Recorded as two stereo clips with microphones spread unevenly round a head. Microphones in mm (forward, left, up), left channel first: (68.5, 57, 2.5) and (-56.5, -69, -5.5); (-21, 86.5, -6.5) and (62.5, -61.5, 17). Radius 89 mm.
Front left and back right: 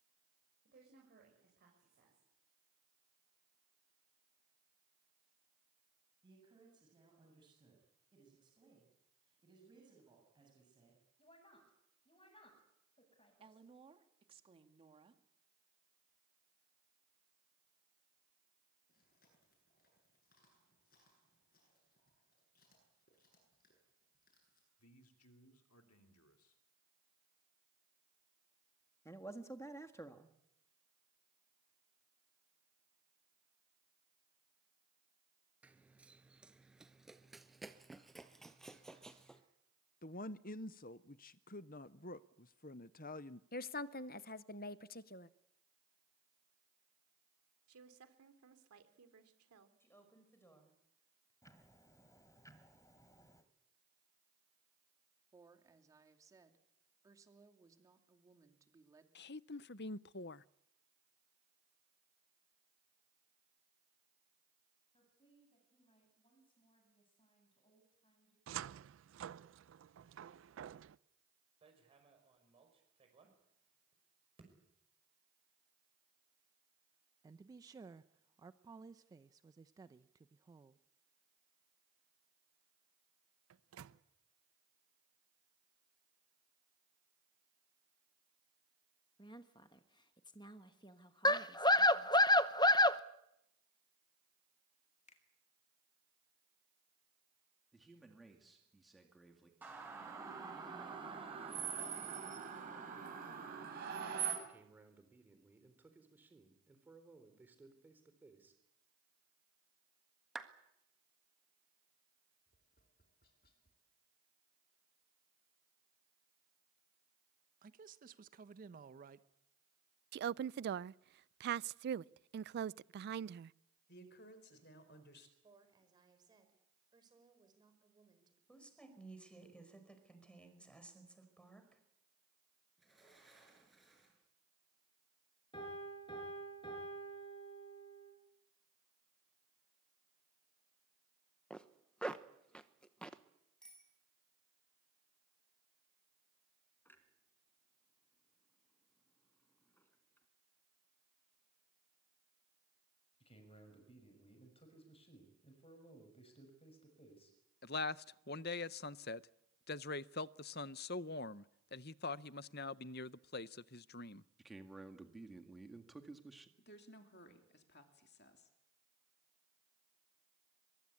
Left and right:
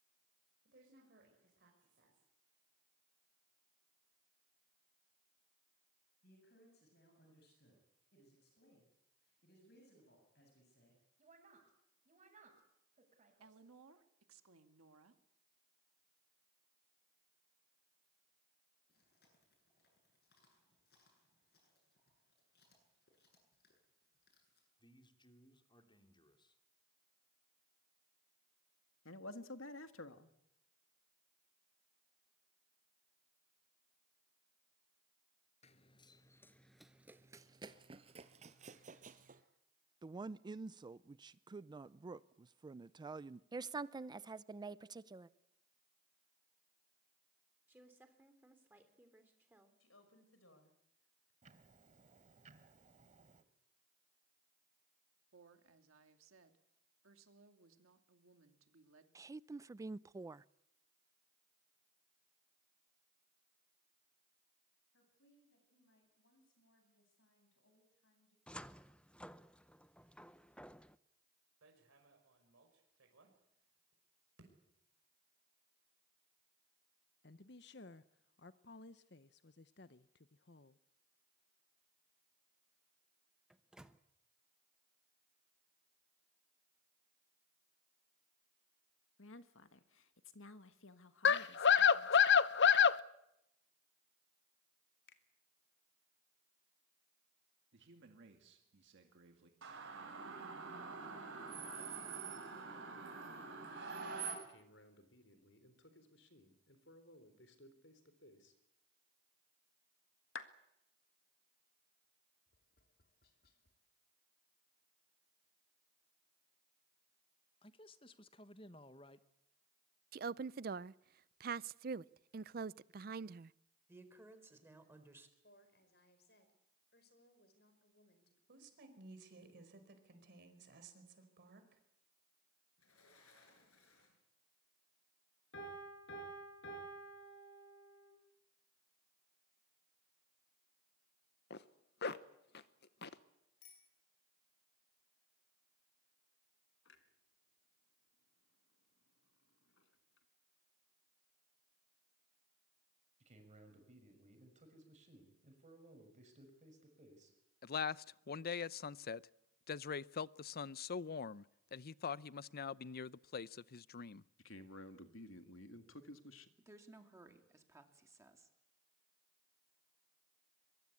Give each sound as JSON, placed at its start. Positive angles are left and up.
{"t": 0.7, "sound": "a woman speaking", "azimuth_deg": -100, "distance_m": 6.5}
{"t": 6.2, "sound": "a man speaking", "azimuth_deg": 160, "distance_m": 7.5}
{"t": 11.2, "sound": "a woman speaking", "azimuth_deg": -15, "distance_m": 6.5}
{"t": 13.4, "sound": "a woman speaking", "azimuth_deg": -75, "distance_m": 2.0}
{"t": 18.9, "sound": "chewing", "azimuth_deg": 90, "distance_m": 9.5}
{"t": 24.8, "sound": "a man speaking", "azimuth_deg": 55, "distance_m": 3.0}
{"t": 29.1, "sound": "a man speaking", "azimuth_deg": 120, "distance_m": 1.6}
{"t": 35.6, "sound": "running footsteps", "azimuth_deg": 145, "distance_m": 1.3}
{"t": 40.0, "sound": "a woman speaking", "azimuth_deg": 5, "distance_m": 0.5}
{"t": 43.5, "sound": "a woman speaking", "azimuth_deg": 10, "distance_m": 0.9}
{"t": 47.7, "sound": "a woman speaking", "azimuth_deg": -140, "distance_m": 3.0}
{"t": 49.8, "sound": "a woman speaking", "azimuth_deg": 120, "distance_m": 5.5}
{"t": 51.4, "sound": "ticking", "azimuth_deg": -25, "distance_m": 2.0}
{"t": 55.3, "sound": "a woman speaking", "azimuth_deg": -65, "distance_m": 3.0}
{"t": 59.1, "sound": "a woman speaking", "azimuth_deg": 10, "distance_m": 0.5}
{"t": 64.9, "sound": "a woman speaking", "azimuth_deg": 110, "distance_m": 9.0}
{"t": 68.5, "sound": "a cupboard door", "azimuth_deg": -155, "distance_m": 0.5}
{"t": 71.6, "sound": "hammering", "azimuth_deg": -75, "distance_m": 5.5}
{"t": 77.2, "sound": "a woman speaking", "azimuth_deg": 155, "distance_m": 0.7}
{"t": 83.5, "sound": "a microwave", "azimuth_deg": -150, "distance_m": 0.8}
{"t": 89.2, "sound": "a woman speaking", "azimuth_deg": 115, "distance_m": 1.2}
{"t": 91.2, "sound": "a scream", "azimuth_deg": 115, "distance_m": 0.9}
{"t": 95.1, "sound": "a finger snap", "azimuth_deg": 100, "distance_m": 2.5}
{"t": 97.7, "sound": "a man speaking", "azimuth_deg": -45, "distance_m": 2.5}
{"t": 99.6, "sound": "a siren", "azimuth_deg": -55, "distance_m": 7.0}
{"t": 104.4, "sound": "a man speaking", "azimuth_deg": 145, "distance_m": 4.0}
{"t": 110.3, "sound": "a clap", "azimuth_deg": 135, "distance_m": 1.6}
{"t": 112.5, "sound": "tapping", "azimuth_deg": 90, "distance_m": 2.5}
{"t": 117.6, "sound": "a man speaking", "azimuth_deg": 180, "distance_m": 1.2}
{"t": 120.1, "sound": "a woman speaking", "azimuth_deg": -105, "distance_m": 0.5}
{"t": 123.9, "sound": "a man speaking", "azimuth_deg": 15, "distance_m": 4.0}
{"t": 125.4, "sound": "a woman speaking", "azimuth_deg": 155, "distance_m": 5.0}
{"t": 128.5, "sound": "a woman speaking", "azimuth_deg": -40, "distance_m": 5.0}
{"t": 132.8, "sound": "a sliding door", "azimuth_deg": 135, "distance_m": 6.5}
{"t": 135.5, "sound": "a piano", "azimuth_deg": 110, "distance_m": 8.5}
{"t": 141.5, "sound": "a zipper", "azimuth_deg": 130, "distance_m": 1.1}
{"t": 143.6, "sound": "a bicycle bell", "azimuth_deg": 130, "distance_m": 6.5}
{"t": 146.8, "sound": "a clunk", "azimuth_deg": 120, "distance_m": 2.0}
{"t": 153.2, "sound": "a man speaking", "azimuth_deg": -15, "distance_m": 6.0}
{"t": 157.6, "sound": "a man speaking", "azimuth_deg": 80, "distance_m": 0.5}
{"t": 164.4, "sound": "a man speaking", "azimuth_deg": 135, "distance_m": 1.9}
{"t": 166.6, "sound": "a woman speaking", "azimuth_deg": 15, "distance_m": 2.5}